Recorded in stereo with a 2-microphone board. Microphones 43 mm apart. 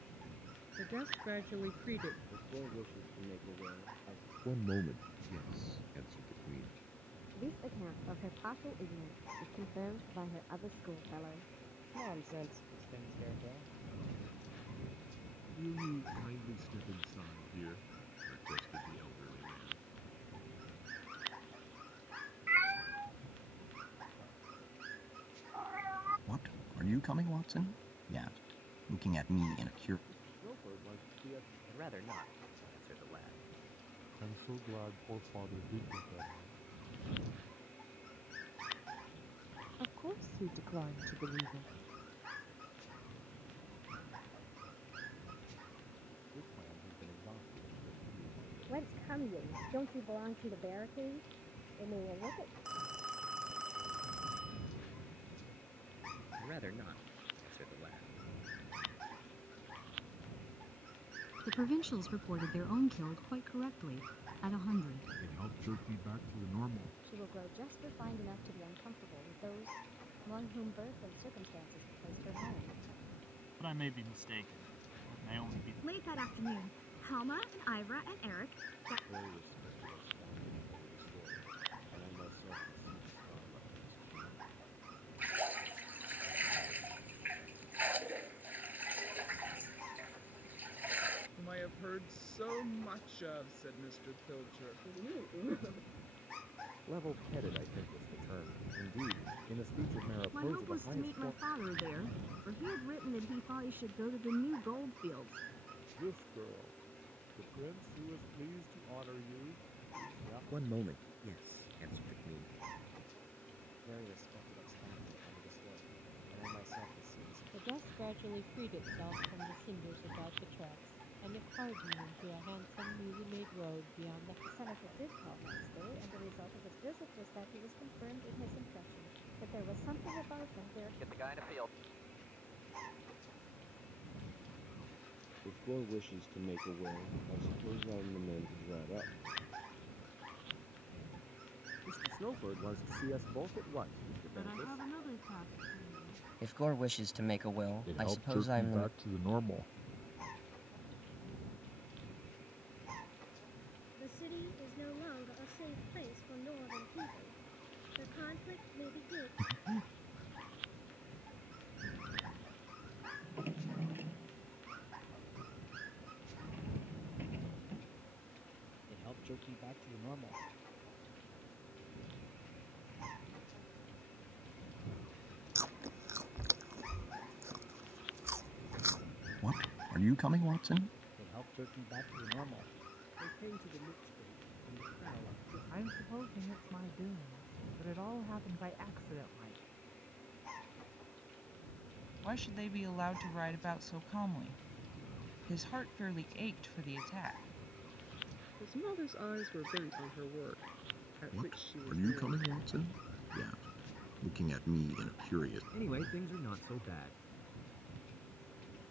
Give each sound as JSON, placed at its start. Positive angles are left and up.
{"t": 0.8, "sound": "a woman speaking", "side_deg": -70}
{"t": 2.3, "sound": "a man speaking", "side_deg": -35}
{"t": 4.5, "sound": "a man speaking", "side_deg": -10}
{"t": 7.4, "sound": "a woman speaking", "side_deg": -35}
{"t": 11.9, "sound": "a man speaking", "side_deg": -75}
{"t": 15.6, "sound": "a man speaking", "side_deg": 5}
{"t": 22.5, "sound": "a cat meowing", "side_deg": -55}
{"t": 26.3, "sound": "a man speaking", "side_deg": 15}
{"t": 30.1, "sound": "a man speaking", "side_deg": -40}
{"t": 31.7, "sound": "a man speaking", "side_deg": -55}
{"t": 34.2, "sound": "a man speaking", "side_deg": -70}
{"t": 39.8, "sound": "a woman speaking", "side_deg": -65}
{"t": 46.3, "sound": "a man speaking", "side_deg": -30}
{"t": 48.7, "sound": "a woman speaking", "side_deg": -65}
{"t": 52.6, "sound": "a phone ringing", "side_deg": -20}
{"t": 56.4, "sound": "a man speaking", "side_deg": -60}
{"t": 61.5, "sound": "a woman speaking", "side_deg": 10}
{"t": 65.2, "sound": "a man speaking", "side_deg": -50}
{"t": 67.0, "sound": "a woman speaking", "side_deg": -40}
{"t": 73.6, "sound": "a man speaking", "side_deg": -30}
{"t": 75.8, "sound": "a woman speaking", "side_deg": 60}
{"t": 79.1, "sound": "a man speaking", "side_deg": -55}
{"t": 85.2, "sound": "a splash", "side_deg": -40}
{"t": 91.4, "sound": "a woman speaking", "side_deg": 15}
{"t": 94.8, "sound": "laughter", "side_deg": -35}
{"t": 96.9, "sound": "a man speaking", "side_deg": -80}
{"t": 100.3, "sound": "a woman speaking", "side_deg": -50}
{"t": 106.0, "sound": "a man speaking", "side_deg": -70}
{"t": 110.5, "sound": "a man speaking", "side_deg": -55}
{"t": 113.8, "sound": "a man speaking", "side_deg": -75}
{"t": 117.5, "sound": "a woman speaking", "side_deg": -50}
{"t": 124.5, "sound": "a woman speaking", "side_deg": -65}
{"t": 131.0, "sound": "a man speaking", "side_deg": -35}
{"t": 135.4, "sound": "a man speaking", "side_deg": -15}
{"t": 141.9, "sound": "a man speaking", "side_deg": -65}
{"t": 144.3, "sound": "a woman speaking", "side_deg": 45}
{"t": 146.4, "sound": "a man speaking", "side_deg": -5}
{"t": 147.9, "sound": "a man speaking", "side_deg": -25}
{"t": 154.0, "sound": "a woman speaking", "side_deg": 65}
{"t": 159.4, "sound": "breathing", "side_deg": -15}
{"t": 163.2, "sound": "a drawer", "side_deg": -55}
{"t": 168.9, "sound": "a man speaking", "side_deg": -25}
{"t": 175.6, "sound": "chewing", "side_deg": -80}
{"t": 179.4, "sound": "a man speaking", "side_deg": -25}
{"t": 181.2, "sound": "a man speaking", "side_deg": -45}
{"t": 183.2, "sound": "a man speaking", "side_deg": 70}
{"t": 185.7, "sound": "a woman speaking", "side_deg": -50}
{"t": 192.2, "sound": "a woman speaking", "side_deg": 10}
{"t": 198.6, "sound": "a woman speaking", "side_deg": -25}
{"t": 201.3, "sound": "a man speaking", "side_deg": 5}
{"t": 205.7, "sound": "a man speaking", "side_deg": 55}